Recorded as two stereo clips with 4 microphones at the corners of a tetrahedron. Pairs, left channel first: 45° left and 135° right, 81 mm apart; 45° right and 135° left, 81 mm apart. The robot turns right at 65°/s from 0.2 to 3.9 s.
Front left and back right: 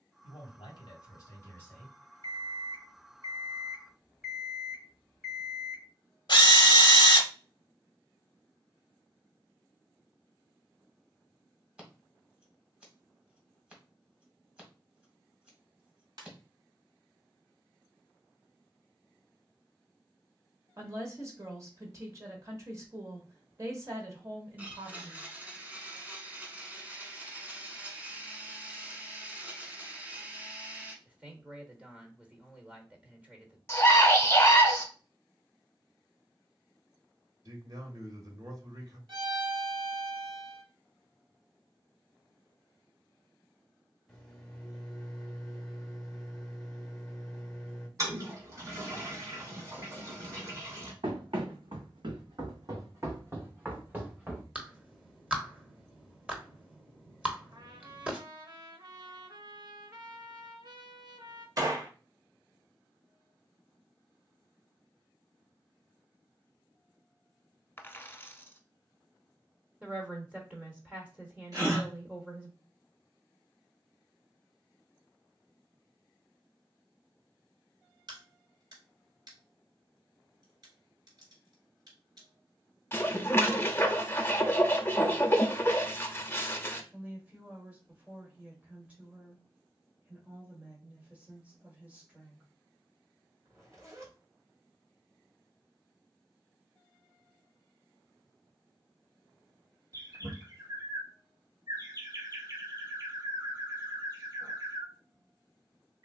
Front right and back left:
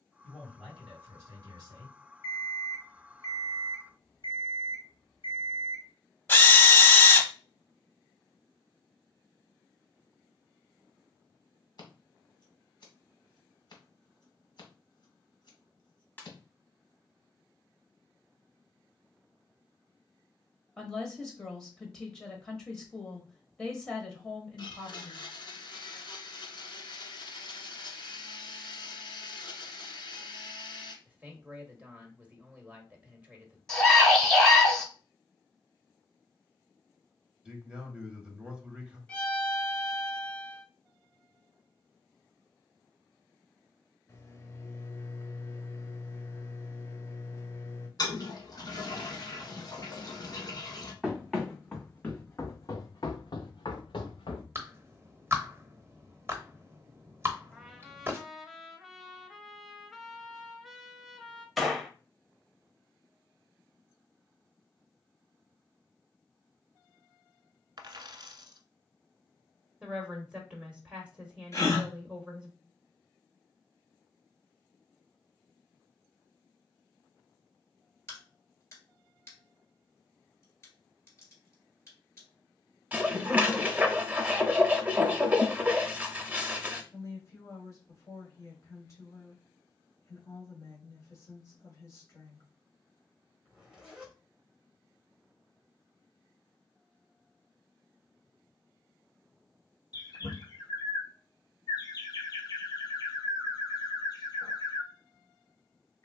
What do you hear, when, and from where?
0.2 s a man speaking: 20° left, 2.5 m; by 1.9 s 130° left, 2.5 m
2.2 s an alarm clock: 165° right, 2 m; by 5.9 s 55° right, 2 m
6.3 s a drill: 15° left, 0.6 m
11.8 s scissors: 55° right, 1.5 m
16.2 s a ringtone: 110° right, 1.4 m
20.8 s a woman speaking: 120° right, 1.2 m
24.6 s a blender: 65° right, 0.9 m
31.1 s a man speaking: 175° left, 0.9 m
33.7 s a scream: 30° left, 1.1 m
37.5 s a man speaking: 150° right, 1.2 m
39.1 s a violin: 115° right, 1.0 m
44.1 s a microwave: 30° right, 0.9 m
48.0 s a toilet flushing: 85° right, 1.5 m
51.0 s running footsteps: 140° right, 1.2 m; by 54.5 s 55° right, 1.5 m
54.5 s a clap: 160° left, 0.9 m
57.5 s a trumpet: 135° right, 0.6 m
61.6 s a gunshot: 135° right, 0.8 m
67.8 s a dropped coin: 110° left, 0.5 m
69.8 s a woman speaking: 175° right, 1.0 m
71.5 s a gasp: 95° right, 1.8 m
78.1 s a crack: 100° right, 2.5 m
82.9 s dishes clattering: 85° left, 0.6 m
86.9 s a woman speaking: 70° right, 1.5 m
93.5 s a zipper: 150° right, 1.6 m
99.9 s a bird: 85° right, 1.7 m